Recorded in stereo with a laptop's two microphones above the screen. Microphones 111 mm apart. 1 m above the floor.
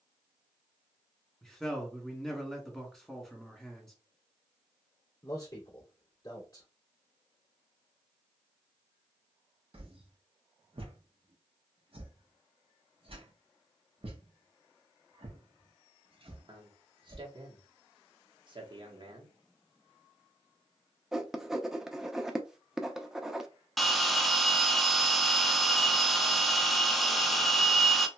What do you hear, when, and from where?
1.4 s a man speaking: 5° left (ahead or behind), 1.5 m
5.2 s a man speaking: 40° left (ahead or behind), 2.0 m
9.7 s a whoosh: 50° right (ahead or behind), 0.8 m
16.5 s a man speaking: 45° right (ahead or behind), 1.0 m
21.1 s writing: 5° right (ahead or behind), 0.6 m
23.8 s a bell: centre (ahead or behind), 0.5 m